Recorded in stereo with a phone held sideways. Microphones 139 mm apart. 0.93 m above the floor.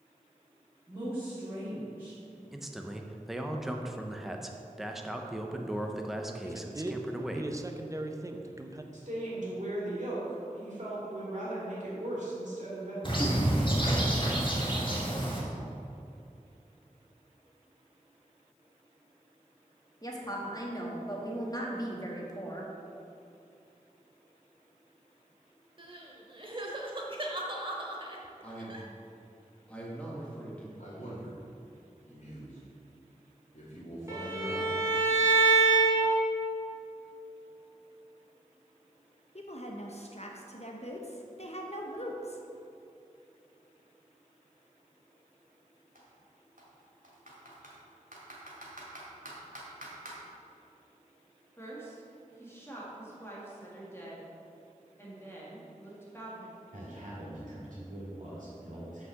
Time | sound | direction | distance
0.9 | a woman speaking | 15° right (ahead or behind) | 2.0 m
2.5 | a man speaking | centre (ahead or behind) | 0.6 m
6.4 | a man speaking | 25° right (ahead or behind) | 0.6 m
8.9 | a woman speaking | 60° right (ahead or behind) | 2.5 m
13.0 | a bird | 35° left (ahead or behind) | 1.7 m
20.0 | a woman speaking | 25° left (ahead or behind) | 1.2 m
25.8 | crying | 40° right (ahead or behind) | 1.0 m
28.4 | a man speaking | 10° left (ahead or behind) | 1.8 m
30.8 | a man speaking | 60° left (ahead or behind) | 1.9 m
34.1 | a violin | 20° right (ahead or behind) | 1.6 m
39.4 | a woman speaking | 50° left (ahead or behind) | 0.7 m
46.0 | typing on a keyboard | 75° right (ahead or behind) | 1.8 m
51.6 | a woman speaking | 20° left (ahead or behind) | 2 m
56.7 | a man speaking | 70° right (ahead or behind) | 2.5 m